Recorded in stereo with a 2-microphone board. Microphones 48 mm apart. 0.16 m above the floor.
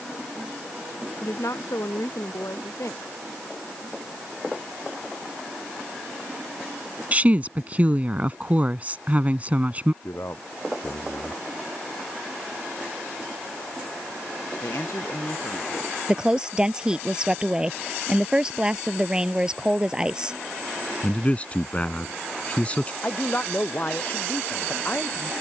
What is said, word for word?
It is not so unreasonable as you think. She is peculiar, of course, having so much money. Get out. They answered in the affirmative. The close, dense heat was swept away, and the first blasts of the rain were as cold as ice. And it is too bad. She's such... I do not know why it should be so, but I am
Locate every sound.
1.2 s a woman speaking: 85° left
7.1 s a woman speaking: 30° right (ahead or behind)
10.0 s a man speaking: 70° left (ahead or behind)
14.6 s a man speaking: 70° left (ahead or behind)
16.1 s a woman speaking: 15° right (ahead or behind)
21.0 s a man speaking: 25° left (ahead or behind)
23.0 s a man speaking: 40° left (ahead or behind)